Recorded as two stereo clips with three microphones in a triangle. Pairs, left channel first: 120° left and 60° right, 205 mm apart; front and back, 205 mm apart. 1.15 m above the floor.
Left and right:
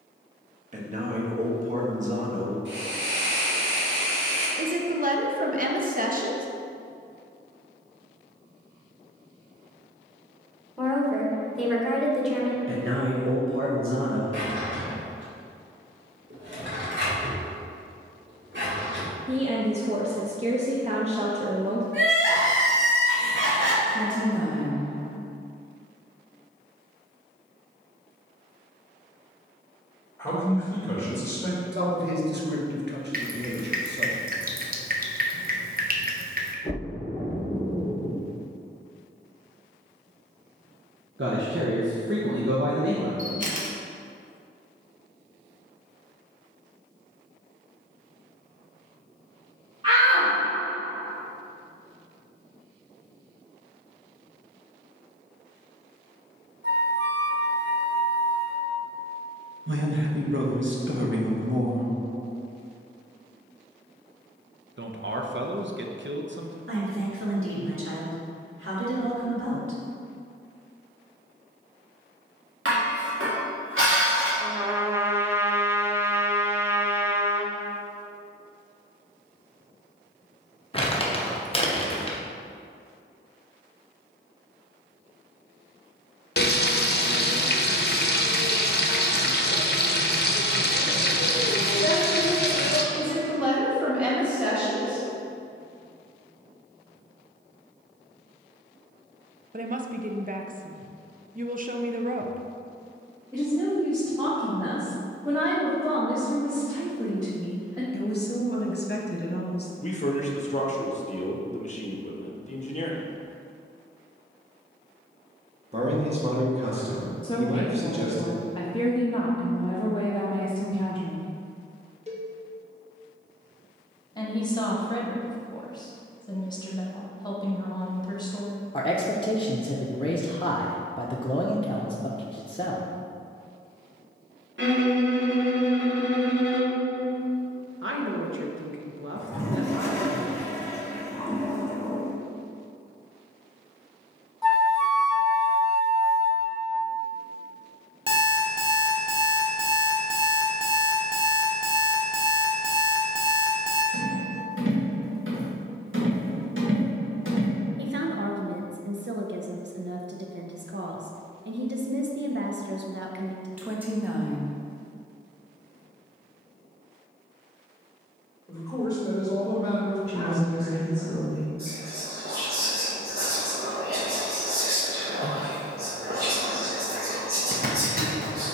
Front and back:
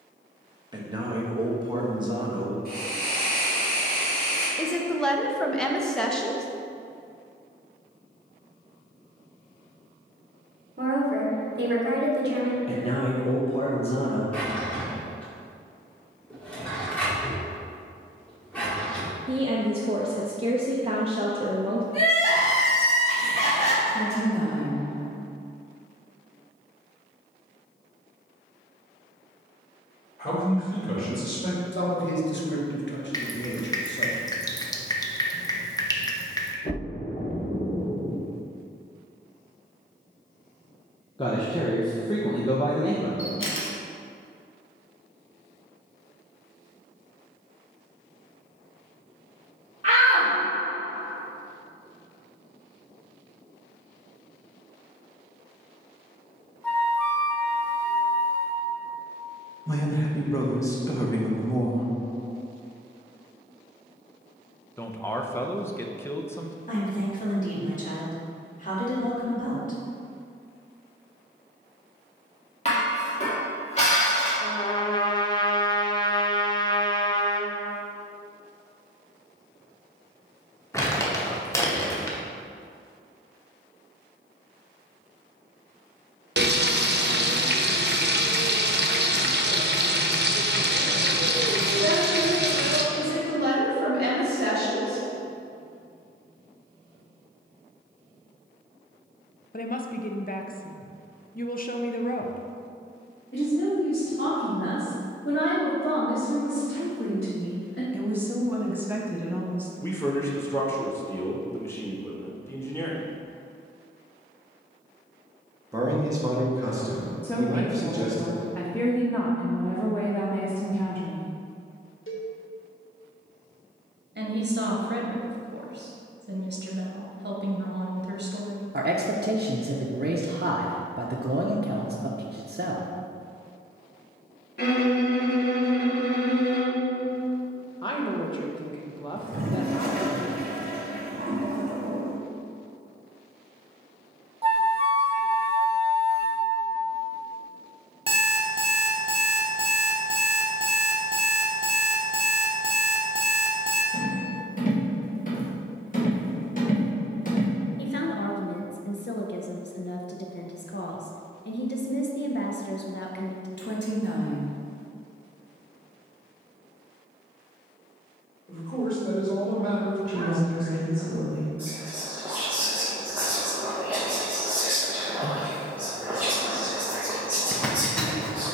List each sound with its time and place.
0.7 s a man speaking: 110° right, 1.2 m
2.6 s a hiss: 40° right, 2.0 m
4.6 s a woman speaking: 85° right, 0.8 m
10.8 s a woman speaking: 150° right, 1.2 m
12.7 s a man speaking: 60° right, 1.0 m
14.3 s a drawer: 85° right, 2.0 m
19.3 s a woman speaking: 115° right, 0.6 m
21.9 s crying: 60° right, 1.4 m
23.9 s a woman speaking: 40° right, 1.2 m
30.2 s a man speaking: 40° left, 2 m
31.7 s a man speaking: 25° right, 1.2 m
33.1 s dripping: 65° right, 0.7 m
36.6 s a splash: 45° left, 1.9 m
41.2 s a man speaking: 65° right, 0.9 m
43.2 s a camera shutter: 10° right, 1.3 m
49.8 s a shout: 120° right, 1.5 m
56.6 s a flute: 85° right, 0.7 m
59.7 s a man speaking: 75° right, 1.2 m
64.8 s a man speaking: 80° right, 0.7 m
66.7 s a woman speaking: 50° right, 1.8 m
72.7 s dishes clattering: 60° right, 1.6 m
74.4 s a trumpet: 5° right, 0.5 m
80.7 s crumpling: 70° left, 0.9 m
86.4 s frying: 150° left, 0.6 m
92.9 s a woman speaking: 145° right, 2.0 m
99.5 s a woman speaking: 30° right, 0.5 m
103.3 s a woman speaking: 10° left, 1.5 m
107.9 s a woman speaking: 100° left, 1.0 m
109.8 s a man speaking: 75° left, 0.9 m
115.7 s a man speaking: 110° right, 1.1 m
117.2 s a woman speaking: 70° left, 0.7 m
122.1 s a cowbell: straight ahead, 0.9 m
124.2 s a woman speaking: 175° right, 1.1 m
128.7 s a man speaking: 175° left, 0.6 m
134.6 s a violin: 40° right, 1.3 m
137.8 s a woman speaking: 70° right, 0.9 m
139.2 s a toilet flushing: 170° right, 1.4 m
144.4 s a flute: 155° right, 0.5 m
148.1 s an alarm clock: 120° right, 1.1 m
153.9 s a rattle: 50° right, 1.5 m
157.8 s a woman speaking: 30° right, 0.6 m
163.6 s a woman speaking: 20° left, 1.2 m
168.5 s a man speaking: 45° left, 2.0 m
170.1 s a woman speaking: 140° right, 1.5 m
171.6 s whispering: 100° right, 0.8 m
177.5 s a zipper: 85° right, 1.0 m